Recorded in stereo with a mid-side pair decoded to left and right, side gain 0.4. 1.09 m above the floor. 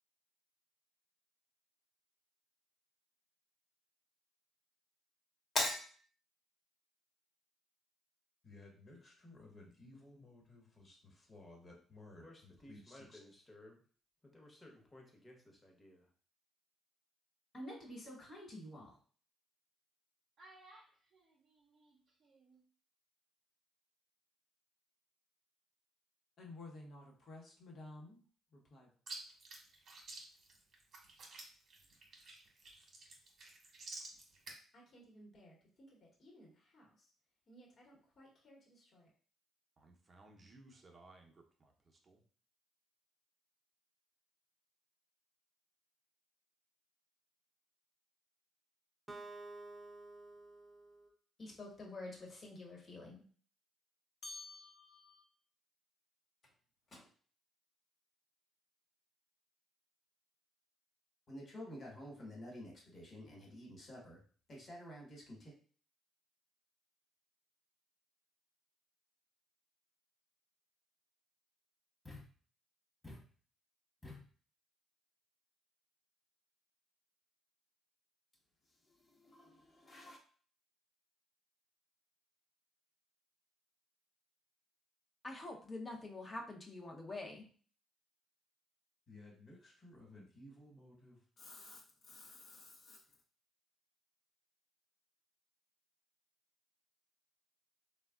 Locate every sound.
5.5 s breaking glass: 55° left, 1.1 m
8.4 s a man speaking: 40° left, 1.3 m
12.2 s a man speaking: 25° left, 1.0 m
17.5 s a woman speaking: 35° left, 1.3 m
20.4 s a child speaking: 60° right, 0.6 m
26.4 s a woman speaking: 60° left, 1.0 m
29.1 s chewing: 55° right, 0.9 m
34.7 s a woman speaking: 50° left, 1.1 m
39.8 s a man speaking: 30° right, 0.7 m
49.1 s a guitar: 10° right, 0.7 m
51.4 s a woman speaking: 40° left, 1.3 m
54.2 s a bell: 55° left, 0.7 m
56.4 s a microwave: 50° left, 1.3 m
61.3 s a man speaking: 45° left, 1.3 m
72.0 s a thud: 10° left, 1.1 m
78.3 s a toilet flushing: 35° left, 0.9 m
85.2 s a woman speaking: 25° left, 0.7 m
89.1 s a man speaking: 45° left, 1.3 m
91.4 s a splash: 55° left, 0.7 m